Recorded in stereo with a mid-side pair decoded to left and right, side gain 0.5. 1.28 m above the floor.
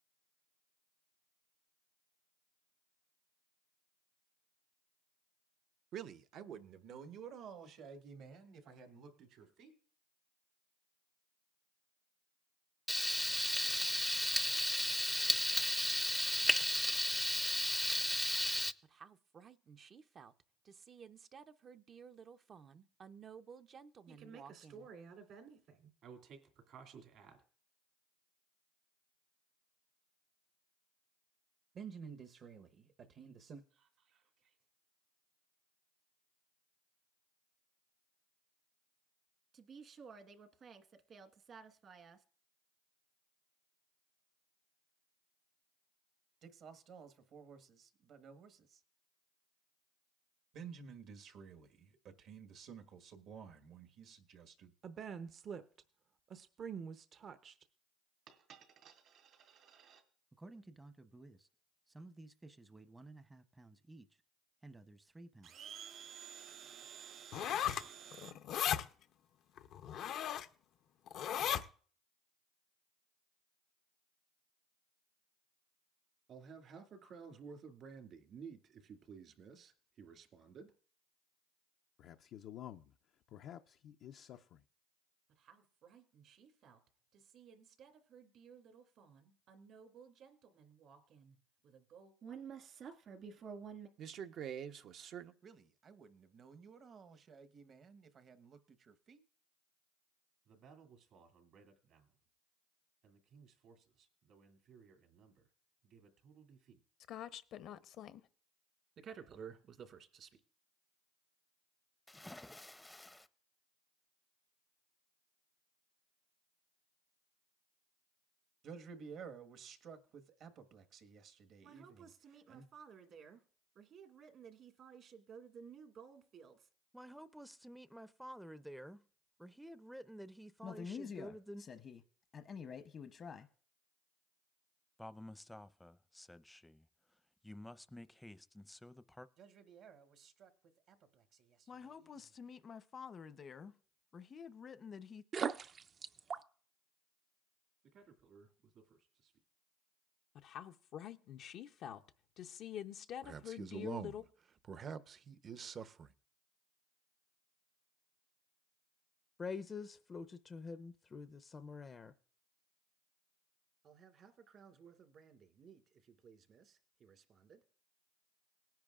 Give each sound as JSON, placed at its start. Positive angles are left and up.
{"t": 5.9, "sound": "a man speaking", "azimuth_deg": -60, "distance_m": 0.6}
{"t": 12.9, "sound": "frying", "azimuth_deg": 0, "distance_m": 0.6}
{"t": 18.8, "sound": "a woman speaking", "azimuth_deg": -45, "distance_m": 0.6}
{"t": 24.1, "sound": "a woman speaking", "azimuth_deg": -70, "distance_m": 3.0}
{"t": 26.0, "sound": "a man speaking", "azimuth_deg": -65, "distance_m": 2.5}
{"t": 31.8, "sound": "a man speaking", "azimuth_deg": -55, "distance_m": 1.0}
{"t": 33.7, "sound": "whispering", "azimuth_deg": -65, "distance_m": 2.5}
{"t": 39.5, "sound": "a woman speaking", "azimuth_deg": -50, "distance_m": 1.4}
{"t": 46.4, "sound": "a man speaking", "azimuth_deg": -60, "distance_m": 1.4}
{"t": 50.5, "sound": "a man speaking", "azimuth_deg": -70, "distance_m": 1.5}
{"t": 54.8, "sound": "a woman speaking", "azimuth_deg": -50, "distance_m": 0.8}
{"t": 58.3, "sound": "a dropped coin", "azimuth_deg": -70, "distance_m": 2.5}
{"t": 60.3, "sound": "a man speaking", "azimuth_deg": -15, "distance_m": 0.8}
{"t": 65.4, "sound": "a blender", "azimuth_deg": -60, "distance_m": 2.5}
{"t": 67.3, "sound": "a zipper", "azimuth_deg": 65, "distance_m": 0.7}
{"t": 76.3, "sound": "a man speaking", "azimuth_deg": -60, "distance_m": 2.0}
{"t": 82.0, "sound": "a man speaking", "azimuth_deg": 65, "distance_m": 0.5}
{"t": 85.3, "sound": "a woman speaking", "azimuth_deg": -65, "distance_m": 2.5}
{"t": 92.2, "sound": "a woman speaking", "azimuth_deg": -55, "distance_m": 1.9}
{"t": 94.0, "sound": "a man speaking", "azimuth_deg": -65, "distance_m": 0.8}
{"t": 95.4, "sound": "a man speaking", "azimuth_deg": -45, "distance_m": 1.1}
{"t": 100.5, "sound": "a man speaking", "azimuth_deg": -70, "distance_m": 2.5}
{"t": 107.0, "sound": "a woman speaking", "azimuth_deg": 65, "distance_m": 0.9}
{"t": 109.0, "sound": "a man speaking", "azimuth_deg": -55, "distance_m": 1.8}
{"t": 112.1, "sound": "a splash", "azimuth_deg": 10, "distance_m": 0.6}
{"t": 118.6, "sound": "a man speaking", "azimuth_deg": -60, "distance_m": 1.5}
{"t": 121.6, "sound": "a woman speaking", "azimuth_deg": -60, "distance_m": 1.9}
{"t": 126.9, "sound": "a woman speaking", "azimuth_deg": -5, "distance_m": 0.6}
{"t": 130.6, "sound": "a man speaking", "azimuth_deg": 45, "distance_m": 0.8}
{"t": 135.0, "sound": "a man speaking", "azimuth_deg": 10, "distance_m": 0.7}
{"t": 139.4, "sound": "a man speaking", "azimuth_deg": -65, "distance_m": 1.8}
{"t": 141.7, "sound": "a woman speaking", "azimuth_deg": 40, "distance_m": 0.8}
{"t": 145.3, "sound": "a splash", "azimuth_deg": -45, "distance_m": 0.6}
{"t": 147.8, "sound": "a man speaking", "azimuth_deg": -65, "distance_m": 2.5}
{"t": 150.3, "sound": "a woman speaking", "azimuth_deg": 70, "distance_m": 0.6}
{"t": 153.2, "sound": "a man speaking", "azimuth_deg": -45, "distance_m": 0.8}
{"t": 159.4, "sound": "a woman speaking", "azimuth_deg": 35, "distance_m": 0.6}
{"t": 163.8, "sound": "a man speaking", "azimuth_deg": -55, "distance_m": 1.8}